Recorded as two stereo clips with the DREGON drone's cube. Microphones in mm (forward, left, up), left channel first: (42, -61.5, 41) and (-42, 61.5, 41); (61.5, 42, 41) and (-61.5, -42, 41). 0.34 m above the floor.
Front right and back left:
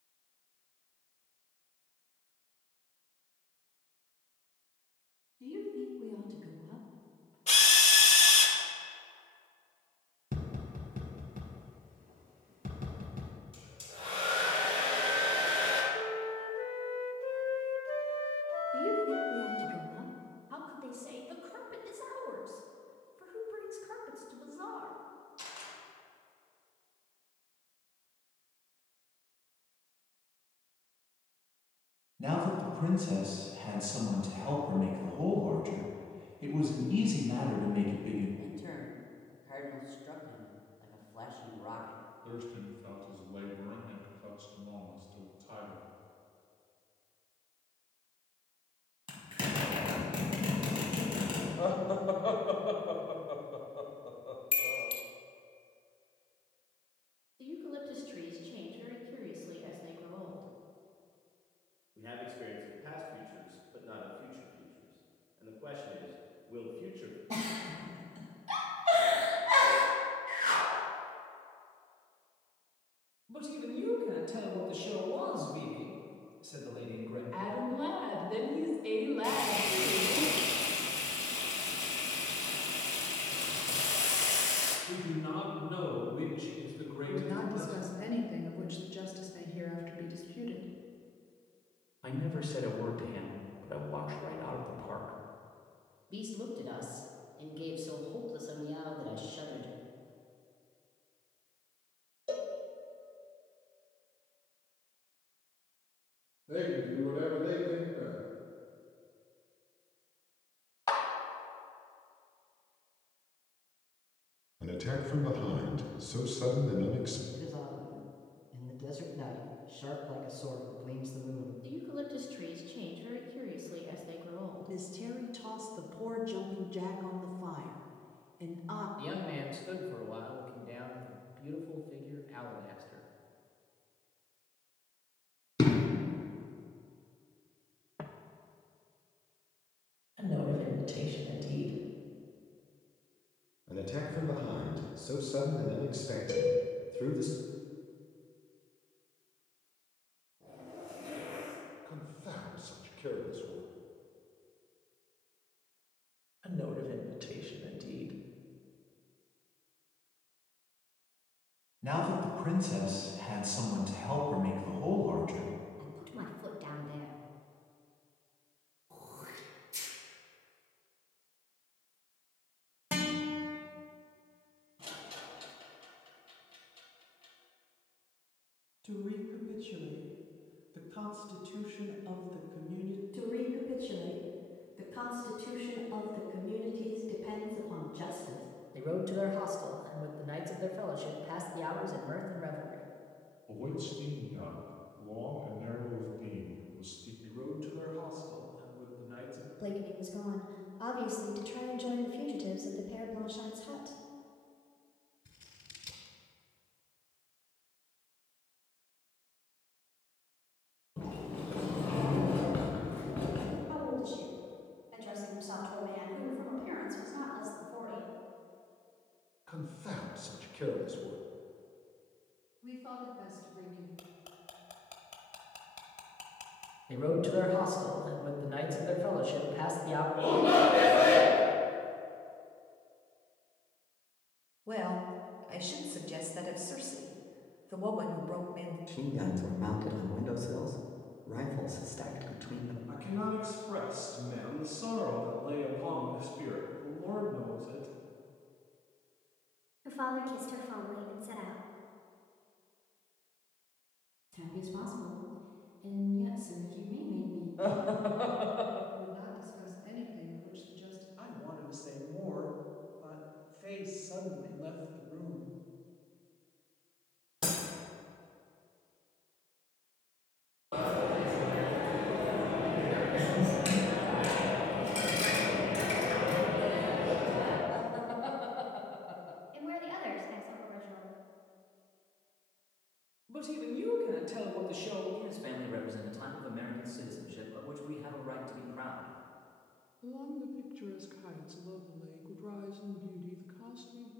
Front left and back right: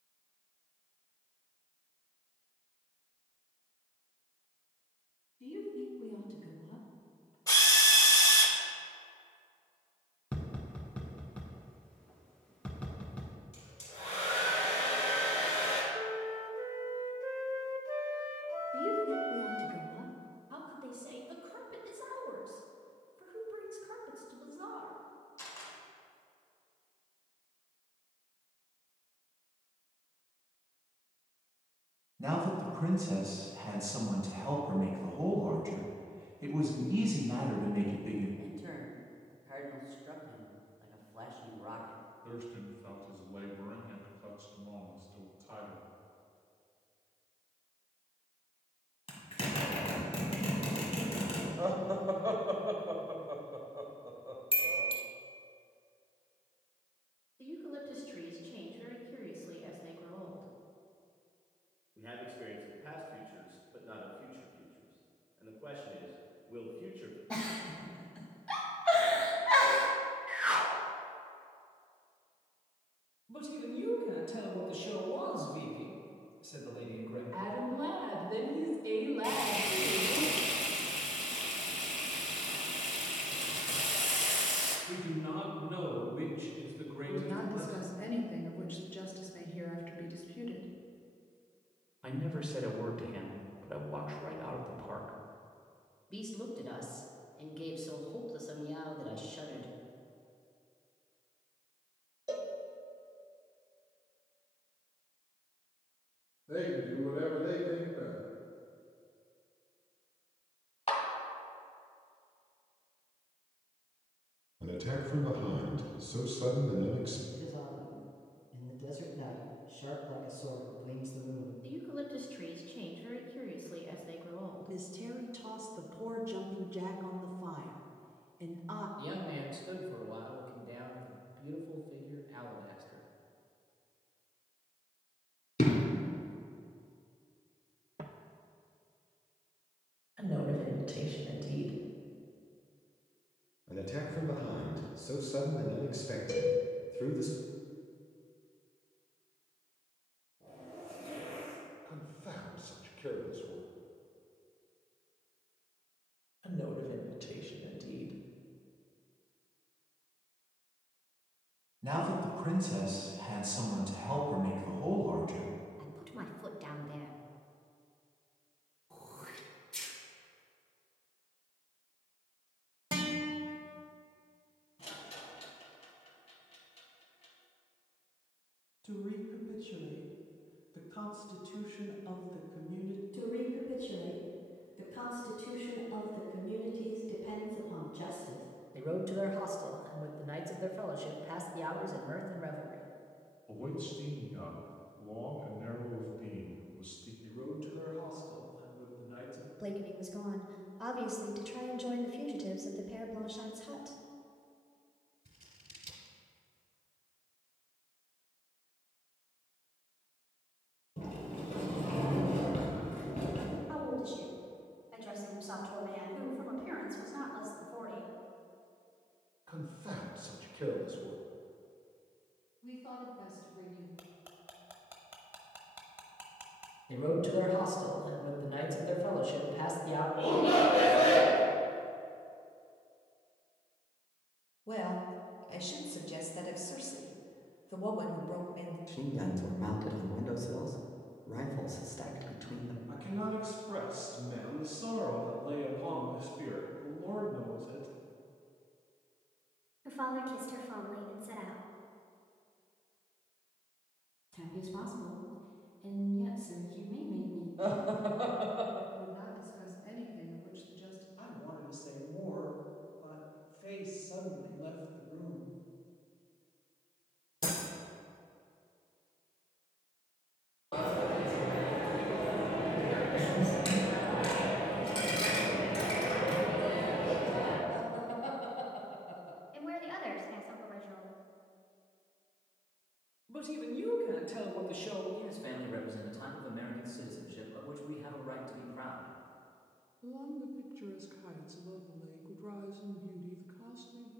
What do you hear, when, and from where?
5.4 s a woman speaking: 60° left, 2.5 m; by 7.4 s 65° left, 1.6 m
7.5 s a drill: 25° right, 0.8 m
10.3 s tapping: 115° left, 1.2 m
13.5 s a hair dryer: 75° left, 1.9 m
15.9 s a flute: 85° right, 0.8 m
18.7 s a woman speaking: 10° right, 1.1 m
20.5 s a woman speaking: 175° right, 1.0 m
25.4 s a camera shutter: 90° left, 1.8 m
32.2 s a man speaking: 155° left, 1.9 m
38.4 s a man speaking: 90° right, 1.3 m
42.2 s a man speaking: 150° left, 2.0 m
49.1 s a zipper: 75° left, 1.6 m
51.6 s laughter: 90° right, 1.2 m
54.5 s a chime: 15° right, 0.8 m
57.4 s a woman speaking: 95° left, 1.6 m
62.0 s a man speaking: 155° left, 1.1 m
67.3 s a giggle: 115° left, 2.5 m
70.3 s a whoosh: 135° left, 1.2 m
73.3 s a man speaking: 75° left, 2.5 m
77.3 s a woman speaking: 160° right, 1.3 m
79.2 s frying: 10° left, 1.4 m
84.9 s a man speaking: 90° right, 1.6 m
87.0 s a woman speaking: 20° right, 1.1 m
92.0 s a man speaking: 70° right, 1.2 m
96.1 s a woman speaking: 115° left, 1.4 m
102.3 s a cowbell: 165° left, 0.9 m
106.5 s a man speaking: 90° left, 2.5 m
110.9 s a clap: 10° left, 1.6 m
114.6 s a man speaking: 150° right, 1.5 m
117.3 s a man speaking: 25° left, 3 m
121.6 s a woman speaking: 105° left, 1.2 m
124.7 s a woman speaking: 170° left, 0.9 m
129.0 s a man speaking: 130° right, 1.0 m
135.6 s an explosion: 5° left, 1.0 m
138.0 s footsteps: 165° right, 0.7 m
140.2 s a woman speaking: 140° left, 1.8 m
143.7 s a man speaking: 15° right, 1.1 m
146.3 s a cowbell: 10° right, 1.7 m
150.4 s a zipper: 65° left, 2.5 m
151.8 s a man speaking: 35° right, 1.1 m
156.4 s a woman speaking: 45° left, 1.2 m
161.8 s a man speaking: 165° right, 1.7 m
165.8 s a woman speaking: 130° left, 1.0 m
168.9 s throat clearing: 115° left, 1.2 m
172.9 s a guitar: 170° right, 1.1 m
174.8 s a rattle: 75° left, 1.2 m
178.8 s a woman speaking: 90° left, 1.7 m
183.1 s a woman speaking: 20° left, 2 m
188.7 s a man speaking: 165° left, 1.0 m
193.5 s a man speaking: 110° left, 2 m
197.2 s a man speaking: 55° left, 2.5 m
199.6 s a woman speaking: 60° right, 1.2 m
205.2 s scissors: 110° right, 1.2 m
211.0 s a sliding door: 20° left, 1.7 m
213.7 s a woman speaking: 135° left, 2.5 m
219.5 s a man speaking: 145° right, 1.2 m
222.6 s a woman speaking: 60° left, 1.9 m
224.0 s cutlery clinking: 75° right, 0.9 m
226.9 s a man speaking: 25° left, 1.7 m
230.2 s a shout: 15° left, 1.4 m
234.7 s a woman speaking: 50° left, 1.3 m
238.9 s a man speaking: 5° right, 1.1 m
242.9 s a man speaking: 175° right, 1.8 m
249.8 s a woman speaking: 165° left, 1.2 m
254.3 s a woman speaking: 115° left, 2 m
257.6 s laughter: 125° right, 1.2 m
258.9 s a woman speaking: 105° left, 2.5 m
261.2 s a woman speaking: 45° left, 1.9 m
267.4 s breaking glass: 40° left, 2.5 m
270.7 s a dropped coin: 85° left, 2.5 m
277.7 s laughter: 20° left, 2 m
279.5 s a woman speaking: 120° left, 1.6 m
283.3 s a man speaking: 100° left, 1.6 m
285.1 s a man speaking: 80° left, 1.7 m
290.0 s a woman speaking: 170° right, 0.9 m